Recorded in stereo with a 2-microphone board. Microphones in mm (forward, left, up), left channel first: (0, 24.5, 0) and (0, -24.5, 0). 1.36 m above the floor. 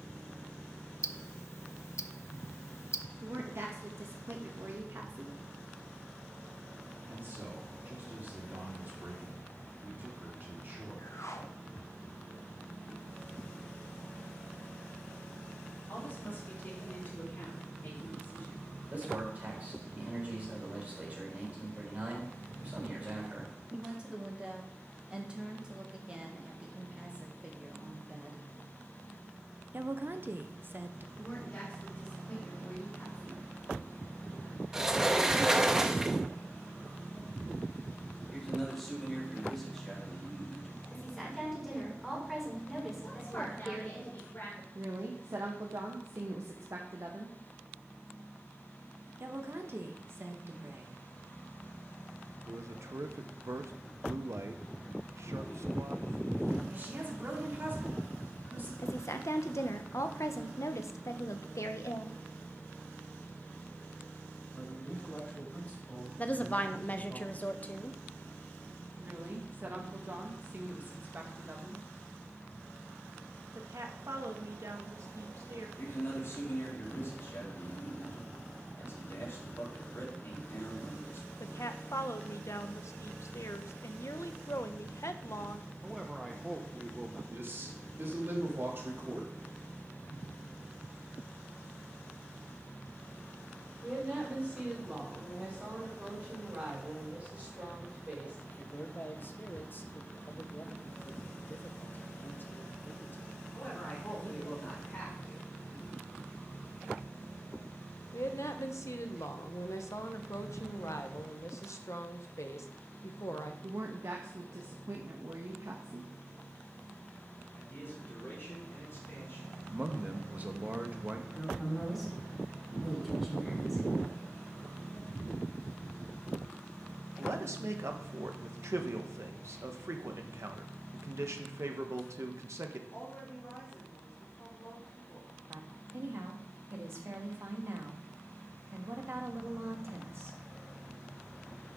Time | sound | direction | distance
1.0 | ticking | 80° left | 0.5 m
3.2 | a woman speaking | 55° right (ahead or behind) | 2 m
7.1 | a man speaking | 40° right (ahead or behind) | 3 m
11.0 | a whoosh | 80° left | 0.9 m
15.9 | a woman speaking | 45° left (ahead or behind) | 4 m
18.9 | a man speaking | 35° right (ahead or behind) | 4.5 m
23.7 | a woman speaking | 20° right (ahead or behind) | 1.6 m
29.7 | a woman speaking | 45° right (ahead or behind) | 0.8 m
31.1 | a woman speaking | 25° left (ahead or behind) | 4 m
34.7 | a sliding door | 10° right (ahead or behind) | 0.8 m
38.3 | a man speaking | centre (ahead or behind) | 3.5 m
40.9 | a woman speaking | 5° left (ahead or behind) | 6 m
43.0 | a woman speaking | 50° left (ahead or behind) | 2.5 m
44.8 | a woman speaking | 65° right (ahead or behind) | 1.2 m
49.2 | a woman speaking | 55° right (ahead or behind) | 1.5 m
52.5 | a man speaking | 70° right (ahead or behind) | 0.8 m
56.7 | a woman speaking | 45° right (ahead or behind) | 3 m
58.8 | a woman speaking | 85° left | 0.9 m
64.5 | a man speaking | 30° left (ahead or behind) | 5.5 m
66.2 | a woman speaking | 35° left (ahead or behind) | 0.8 m
69.0 | a woman speaking | 45° right (ahead or behind) | 2 m
73.5 | a woman speaking | 80° right | 1.5 m
75.8 | a man speaking | 60° left (ahead or behind) | 3.5 m
81.4 | a woman speaking | 75° left (ahead or behind) | 0.8 m
85.8 | a man speaking | 5° right (ahead or behind) | 0.8 m
87.3 | a man speaking | 55° right (ahead or behind) | 2.5 m
93.8 | a woman speaking | 30° right (ahead or behind) | 4 m
98.5 | a man speaking | 45° left (ahead or behind) | 1.1 m
103.5 | a man speaking | 40° left (ahead or behind) | 4 m
108.1 | a woman speaking | 80° left | 1.0 m
113.6 | a woman speaking | 70° right (ahead or behind) | 1.2 m
117.5 | a man speaking | 50° left (ahead or behind) | 5 m
119.7 | a man speaking | 35° right (ahead or behind) | 1.3 m
121.3 | a woman speaking | 5° left (ahead or behind) | 6 m
127.2 | a man speaking | 70° right (ahead or behind) | 1.2 m
132.9 | a woman speaking | 75° left (ahead or behind) | 3.5 m
135.5 | a woman speaking | 55° right (ahead or behind) | 1.7 m